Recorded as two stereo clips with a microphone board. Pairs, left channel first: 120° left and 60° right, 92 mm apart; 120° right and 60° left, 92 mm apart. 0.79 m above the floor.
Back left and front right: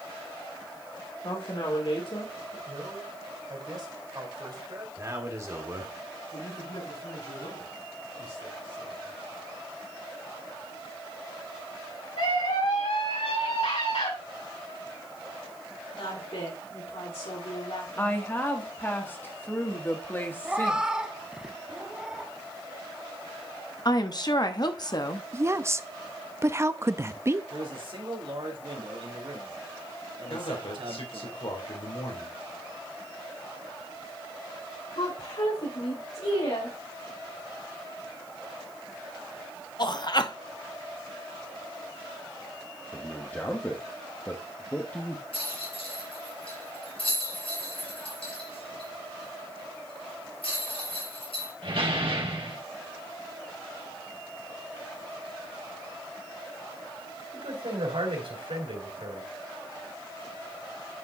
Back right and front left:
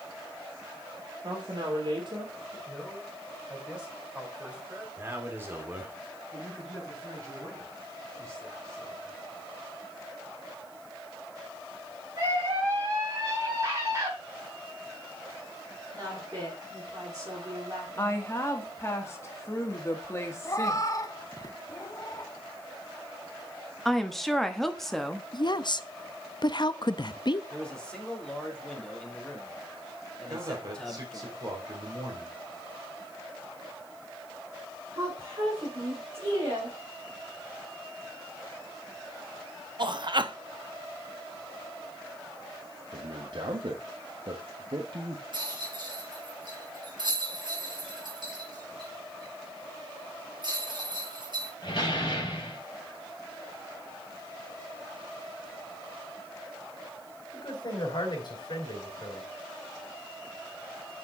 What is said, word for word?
Half an hour later. No, I guess half past that. Now it is over. Well, you could never finish your order, he said. So. Not bit, replied Sylvia laughing. I have passed through the place since. I am sure I hope so. Yes, but how could that be? There was a single large window in the room. I got up at six o'clock in the morning. How perfectly dear. Oh. No doubt it. But what do you... Good thing the Hardings are friendly with her.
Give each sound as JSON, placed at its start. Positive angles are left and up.
{"t": 1.2, "sound": "a woman speaking", "azimuth_deg": 95, "distance_m": 3.0}
{"t": 2.7, "sound": "a man speaking", "azimuth_deg": -20, "distance_m": 3.0}
{"t": 5.0, "sound": "a man speaking", "azimuth_deg": -5, "distance_m": 2.5}
{"t": 6.3, "sound": "a man speaking", "azimuth_deg": 115, "distance_m": 5.5}
{"t": 12.2, "sound": "a scream", "azimuth_deg": 115, "distance_m": 4.0}
{"t": 15.9, "sound": "a woman speaking", "azimuth_deg": 110, "distance_m": 5.5}
{"t": 18.0, "sound": "a woman speaking", "azimuth_deg": -175, "distance_m": 1.8}
{"t": 20.4, "sound": "a cat meowing", "azimuth_deg": -140, "distance_m": 0.8}
{"t": 23.9, "sound": "a woman speaking", "azimuth_deg": 155, "distance_m": 1.0}
{"t": 25.3, "sound": "a woman speaking", "azimuth_deg": -110, "distance_m": 0.5}
{"t": 27.5, "sound": "a man speaking", "azimuth_deg": -40, "distance_m": 2.5}
{"t": 30.3, "sound": "a man speaking", "azimuth_deg": 105, "distance_m": 3.0}
{"t": 34.9, "sound": "a woman speaking", "azimuth_deg": 120, "distance_m": 3.0}
{"t": 39.8, "sound": "a man speaking", "azimuth_deg": 85, "distance_m": 0.9}
{"t": 42.9, "sound": "a man speaking", "azimuth_deg": 55, "distance_m": 1.3}
{"t": 45.3, "sound": "a rattle", "azimuth_deg": 100, "distance_m": 6.0}
{"t": 51.6, "sound": "a door slam", "azimuth_deg": -80, "distance_m": 3.0}
{"t": 57.3, "sound": "a man speaking", "azimuth_deg": -80, "distance_m": 3.5}